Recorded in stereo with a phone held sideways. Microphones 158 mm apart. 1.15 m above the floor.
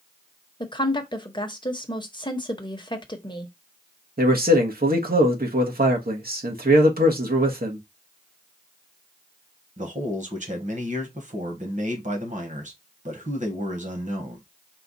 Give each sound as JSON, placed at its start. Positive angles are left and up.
{"t": 0.6, "sound": "a woman speaking", "side_deg": 30, "distance_m": 0.9}
{"t": 4.2, "sound": "a man speaking", "side_deg": -70, "distance_m": 1.1}
{"t": 9.8, "sound": "a man speaking", "side_deg": -50, "distance_m": 1.4}